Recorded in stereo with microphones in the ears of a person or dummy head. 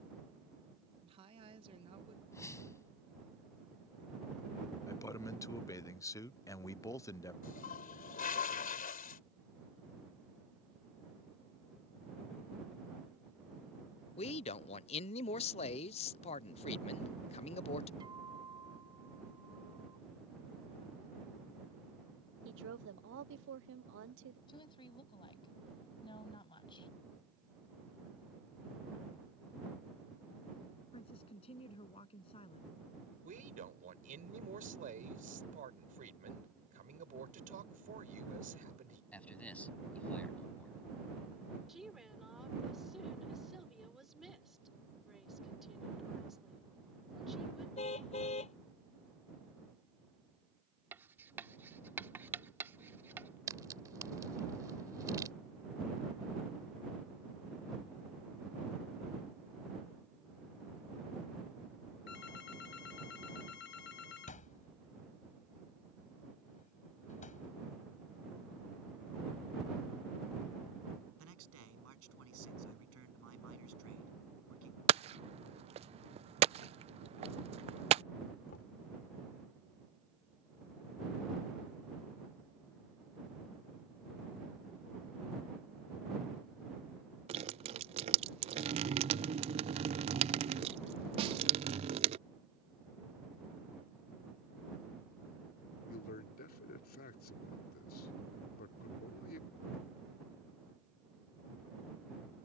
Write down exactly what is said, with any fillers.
Hi, eyes are not with me. I put him into a bathing suit, and we both endeavored. We don't want any more slaves, pardon, freedmen, coming aboard. He drove them all before him onto... Two and three look alike. No, not much. Princess continued her walk in silence. We don't want any more slaves, pardon, freedmen, coming aboard to talk for you as happened. After this, he fired no more. She ran off as soon as Sylvia was missed, Race continued earnestly. She would... Facts about this, but what will you...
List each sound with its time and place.
1.0 s a woman speaking: 30° right (ahead or behind)
2.3 s a whoosh: 15° left (ahead or behind)
4.9 s a man speaking: 20° left (ahead or behind)
7.4 s a toilet flushing: 45° left (ahead or behind)
14.2 s a man speaking: 35° left (ahead or behind)
18.0 s a guitar: 20° right (ahead or behind)
22.4 s a woman speaking: 70° right (ahead or behind)
24.5 s a woman speaking: 25° left (ahead or behind)
30.9 s a woman speaking: 35° left (ahead or behind)
33.2 s a man speaking: 40° right (ahead or behind)
39.1 s a man speaking: 10° left (ahead or behind)
41.7 s a woman speaking: centre (ahead or behind)
47.8 s a car horn: 35° left (ahead or behind)
50.9 s writing: 10° right (ahead or behind)
53.5 s a crack: 20° right (ahead or behind)
62.1 s a phone ringing: 60° left (ahead or behind)
64.3 s a thud: 40° left (ahead or behind)
71.2 s a man speaking: 85° right
74.9 s hammering: 30° right (ahead or behind)
78.5 s knocking: 55° left (ahead or behind)
87.3 s dripping: 35° right (ahead or behind)
91.2 s a snare drum: 30° right (ahead or behind)
95.8 s a man speaking: 50° left (ahead or behind)